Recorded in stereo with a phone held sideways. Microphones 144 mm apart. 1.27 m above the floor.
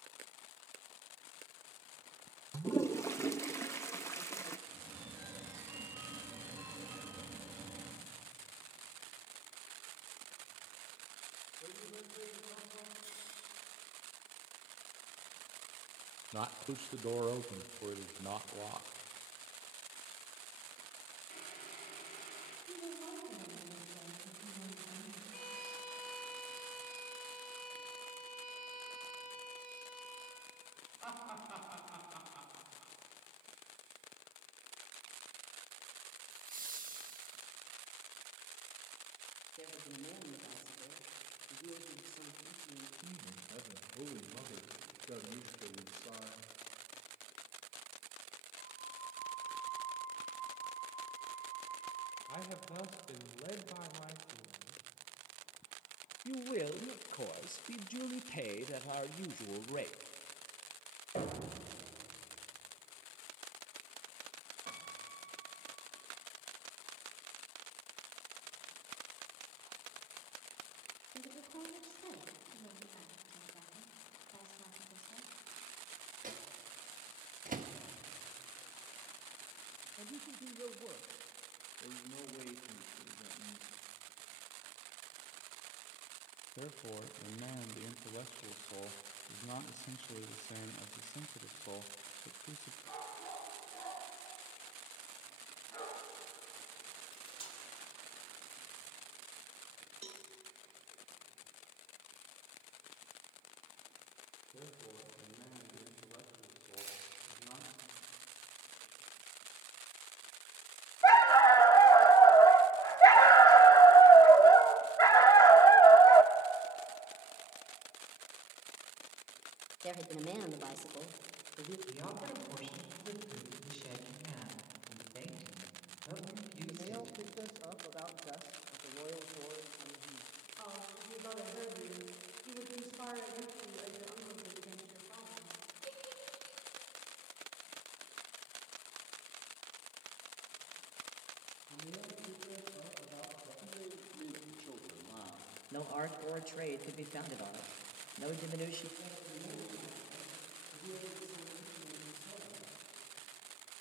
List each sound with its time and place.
2.5 s a toilet flushing: 20° left (ahead or behind), 0.7 m
4.7 s a phone ringing: 15° right (ahead or behind), 1.5 m
11.6 s a man speaking: 45° left (ahead or behind), 4.5 m
13.0 s cutlery clinking: 20° left (ahead or behind), 9.5 m
16.3 s a man speaking: 40° right (ahead or behind), 0.7 m
21.3 s boiling: 80° left, 2.5 m
22.6 s a woman speaking: 25° left (ahead or behind), 5.5 m
25.3 s a violin: 80° left, 7 m
31.0 s laughter: 5° right (ahead or behind), 8 m
36.3 s laughter: 75° right (ahead or behind), 1.7 m
39.6 s a woman speaking: 85° left, 2.5 m
43.0 s a man speaking: 55° right (ahead or behind), 2.0 m
48.6 s a flute: 80° right, 5.5 m
52.3 s a man speaking: 55° left (ahead or behind), 1.5 m
56.2 s a man speaking: 70° left (ahead or behind), 0.5 m
61.1 s a thud: 65° left (ahead or behind), 2.5 m
64.7 s a piano: 75° right (ahead or behind), 2 m
71.1 s a woman speaking: 35° left (ahead or behind), 2.5 m
76.2 s a microwave: 70° right (ahead or behind), 1.2 m
80.0 s a woman speaking: 15° right (ahead or behind), 0.8 m
81.8 s a man speaking: 65° left (ahead or behind), 1.3 m
86.6 s a man speaking: 60° left (ahead or behind), 0.8 m
92.8 s a dog barking: 20° left (ahead or behind), 8 m
97.1 s cutlery clinking: 40° left (ahead or behind), 3 m
100.0 s a cowbell: 50° right (ahead or behind), 1.4 m
104.5 s a man speaking: 25° left (ahead or behind), 3 m
106.8 s a camera shutter: 25° right (ahead or behind), 7.5 m
111.0 s a dog barking: 25° left (ahead or behind), 0.9 m
119.8 s a woman speaking: centre (ahead or behind), 1.5 m
121.9 s a woman speaking: 5° left (ahead or behind), 5.5 m
126.7 s a man speaking: 25° right (ahead or behind), 1.9 m
130.6 s a woman speaking: 5° right (ahead or behind), 5 m
135.8 s a giggle: 80° left, 9.5 m
141.7 s a man speaking: 75° left (ahead or behind), 8 m
143.6 s a man speaking: 35° left (ahead or behind), 2.5 m
145.7 s a man speaking: 75° left (ahead or behind), 1.3 m
149.0 s a woman speaking: 90° right, 10 m